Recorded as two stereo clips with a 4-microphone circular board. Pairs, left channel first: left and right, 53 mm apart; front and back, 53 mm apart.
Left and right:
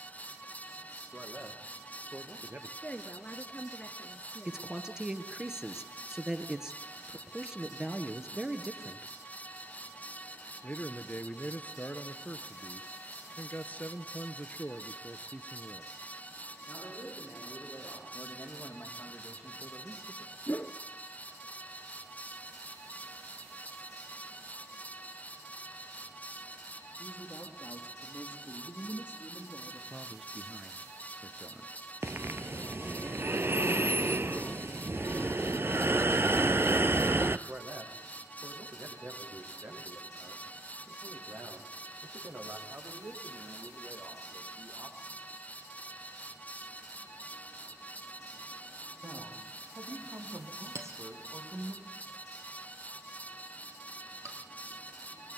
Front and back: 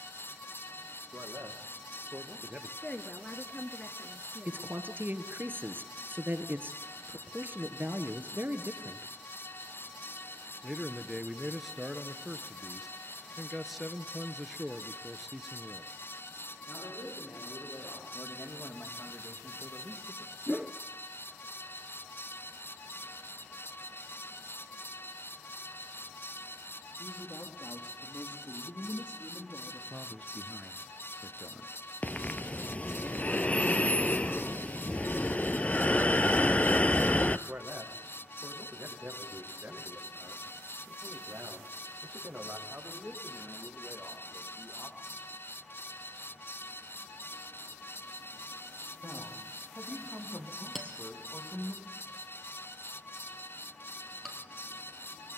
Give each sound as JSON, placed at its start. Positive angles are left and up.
{"t": 1.1, "sound": "a man speaking", "azimuth_deg": -150, "distance_m": 3.5}
{"t": 2.8, "sound": "a woman speaking", "azimuth_deg": 40, "distance_m": 1.3}
{"t": 4.5, "sound": "a man speaking", "azimuth_deg": -165, "distance_m": 1.7}
{"t": 10.6, "sound": "a man speaking", "azimuth_deg": 95, "distance_m": 1.3}
{"t": 16.7, "sound": "a man speaking", "azimuth_deg": 5, "distance_m": 8.0}
{"t": 18.1, "sound": "a man speaking", "azimuth_deg": 35, "distance_m": 4.0}
{"t": 20.5, "sound": "a whoosh", "azimuth_deg": 105, "distance_m": 1.1}
{"t": 27.0, "sound": "a woman speaking", "azimuth_deg": 45, "distance_m": 3.5}
{"t": 29.9, "sound": "a man speaking", "azimuth_deg": -5, "distance_m": 1.5}
{"t": 32.0, "sound": "breathing", "azimuth_deg": -60, "distance_m": 0.6}
{"t": 37.5, "sound": "a man speaking", "azimuth_deg": -115, "distance_m": 5.5}
{"t": 42.7, "sound": "a man speaking", "azimuth_deg": -105, "distance_m": 6.0}
{"t": 49.0, "sound": "a woman speaking", "azimuth_deg": -65, "distance_m": 5.5}
{"t": 50.8, "sound": "a clink", "azimuth_deg": -90, "distance_m": 2.5}